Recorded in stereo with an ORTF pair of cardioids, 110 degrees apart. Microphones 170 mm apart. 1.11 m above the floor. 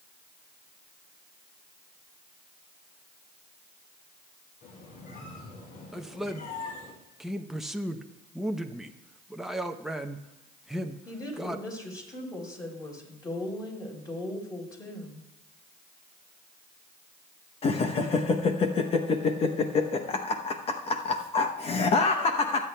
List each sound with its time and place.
4.6 s a squeak: 65° left, 5 m
5.9 s a man speaking: straight ahead, 0.8 m
11.1 s a woman speaking: 25° left, 4.5 m
17.6 s laughter: 40° left, 0.9 m